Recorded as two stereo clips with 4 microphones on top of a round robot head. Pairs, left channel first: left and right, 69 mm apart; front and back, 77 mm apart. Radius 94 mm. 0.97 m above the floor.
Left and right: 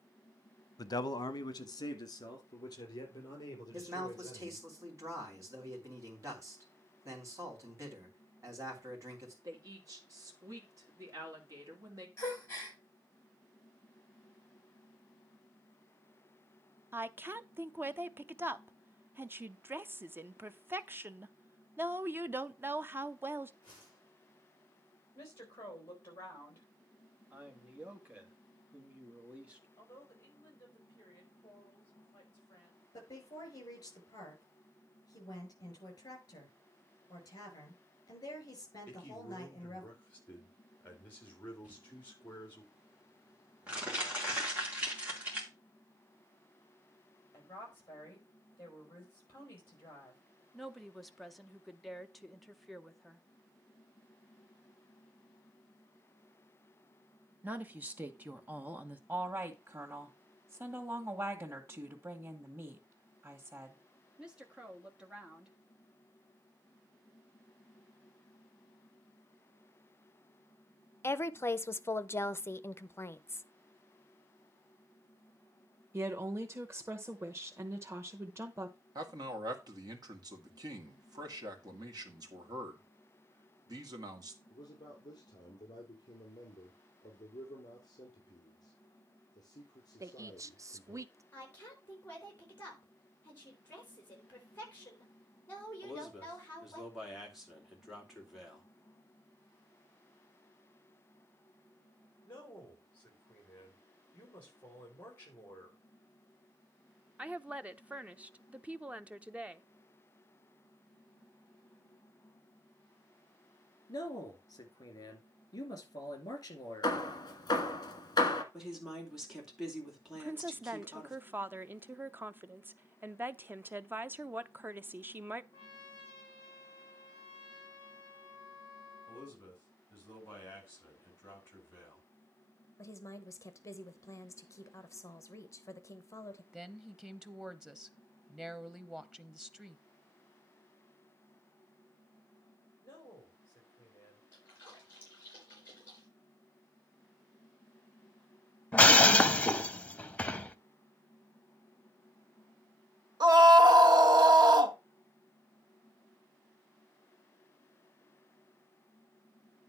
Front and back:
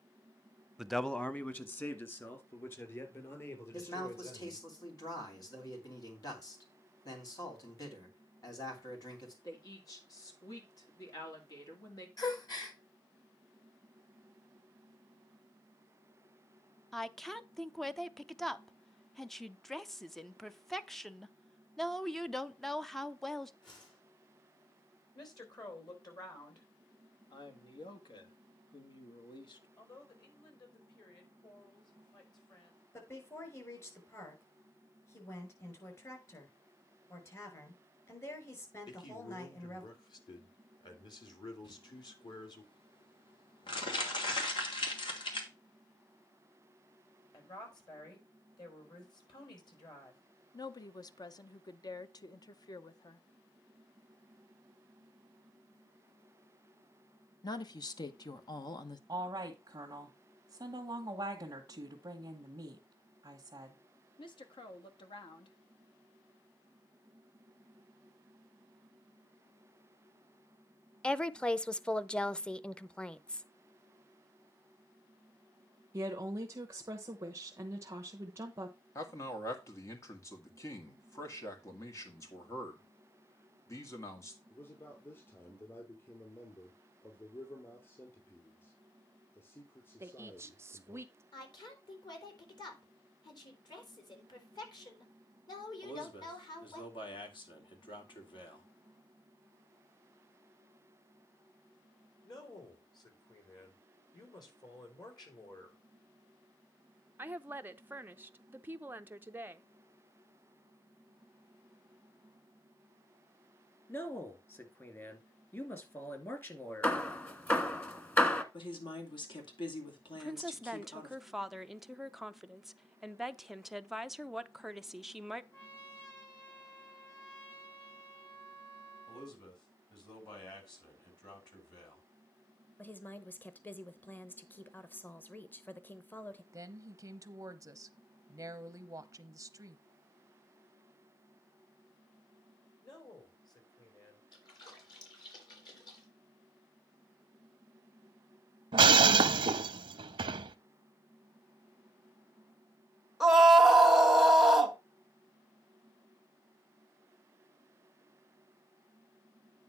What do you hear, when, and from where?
0.8 s a man speaking: 100° left, 0.6 m; by 4.7 s 50° left, 5 m
3.7 s a man speaking: 40° right, 2.5 m
9.4 s a woman speaking: 45° right, 2.5 m
12.2 s a gasp: 30° left, 3 m
16.9 s a woman speaking: 85° right, 0.7 m
23.6 s a whoosh: 25° left, 5 m
25.1 s a woman speaking: 30° left, 3.5 m
27.3 s a man speaking: 20° right, 1.6 m
29.8 s a woman speaking: 30° left, 5 m
32.9 s a woman speaking: 50° left, 5.5 m
38.9 s a man speaking: 25° left, 2.5 m
41.6 s crumpling: 15° right, 2.5 m
47.3 s a woman speaking: 30° left, 5 m
50.5 s a woman speaking: straight ahead, 0.8 m
57.4 s a woman speaking: 25° right, 1.0 m
59.1 s a woman speaking: 140° right, 1.4 m
64.2 s a woman speaking: 10° right, 1.5 m
71.0 s a woman speaking: 70° left, 0.7 m
75.9 s a woman speaking: 135° right, 1.1 m
79.0 s a man speaking: 55° right, 1.8 m
84.5 s a man speaking: 60° left, 2.5 m
90.0 s a woman speaking: 130° right, 0.6 m
91.3 s a woman speaking: 25° left, 3.5 m
95.8 s a man speaking: 5° right, 2.5 m
102.2 s a man speaking: 25° left, 4 m
107.2 s a woman speaking: 145° right, 0.6 m
113.9 s a man speaking: 55° left, 2.5 m
116.8 s hammering: 65° left, 1.5 m
118.5 s a woman speaking: 5° right, 2.5 m
120.2 s a woman speaking: 100° right, 0.6 m
125.5 s a trumpet: 40° left, 7 m
129.1 s a man speaking: 30° left, 7.5 m
132.8 s a woman speaking: 60° left, 1.0 m
136.5 s a woman speaking: 165° right, 0.9 m
142.8 s a man speaking: 30° left, 3.5 m
144.3 s a splash: 25° left, 3 m
148.7 s breaking glass: 165° left, 0.5 m
153.2 s a scream: 95° right, 1.4 m